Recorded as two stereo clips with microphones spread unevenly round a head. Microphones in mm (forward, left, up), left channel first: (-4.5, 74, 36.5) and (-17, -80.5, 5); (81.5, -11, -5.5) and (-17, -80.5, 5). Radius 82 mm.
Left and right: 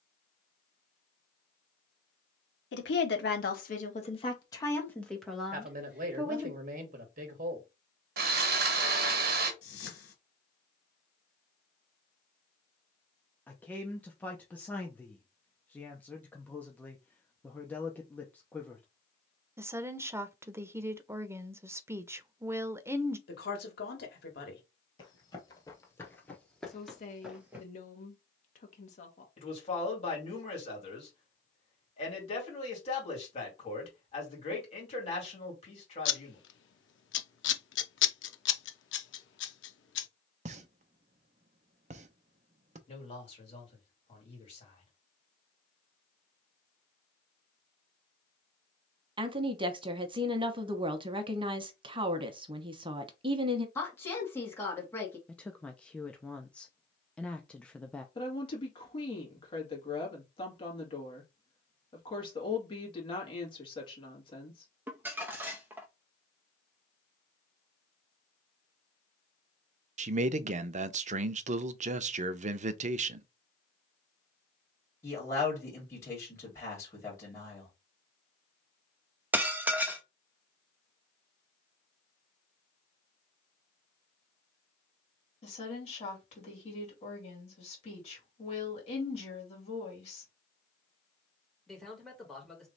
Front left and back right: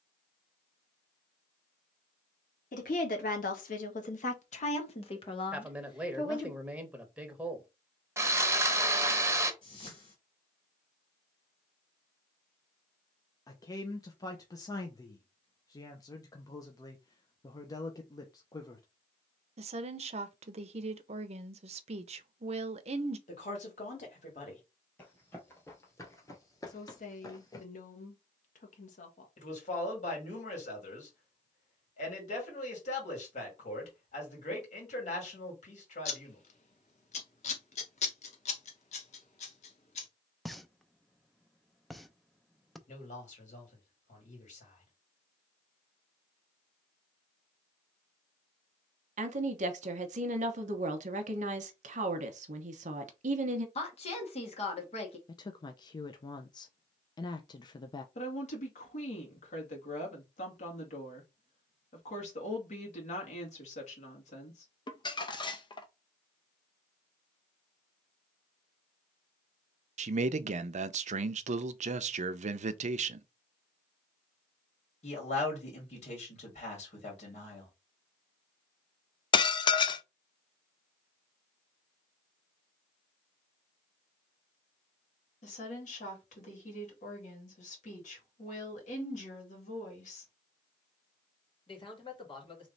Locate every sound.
2.7 s a woman speaking: 75° left, 1.4 m; by 6.5 s 20° right, 2.0 m
5.5 s a man speaking: 65° right, 1.1 m
8.2 s sawing: 75° right, 1.1 m
9.6 s a whoosh: 95° left, 1.7 m
13.5 s a man speaking: straight ahead, 0.8 m
19.6 s a woman speaking: 150° right, 0.6 m
23.3 s a woman speaking: 65° left, 1.7 m
25.0 s running footsteps: 110° left, 1.5 m; by 27.7 s 10° right, 1.4 m
26.7 s a woman speaking: 40° left, 1.3 m
29.4 s a man speaking: 35° left, 2.5 m
36.0 s scissors: 85° left, 0.6 m
40.5 s a pop: 60° right, 0.5 m
42.9 s a man speaking: 30° left, 2.5 m
49.2 s a woman speaking: 140° right, 0.9 m
53.8 s a woman speaking: 10° left, 1.8 m
55.3 s a woman speaking: 5° right, 0.5 m
58.1 s a woman speaking: 25° left, 2.0 m
64.9 s crumpling: 15° right, 0.9 m
70.0 s a man speaking: 125° right, 0.5 m
75.0 s a man speaking: 20° left, 2.5 m
79.3 s dishes clattering: 10° right, 0.5 m
85.4 s a woman speaking: 35° left, 2.5 m
91.7 s a man speaking: 5° right, 2 m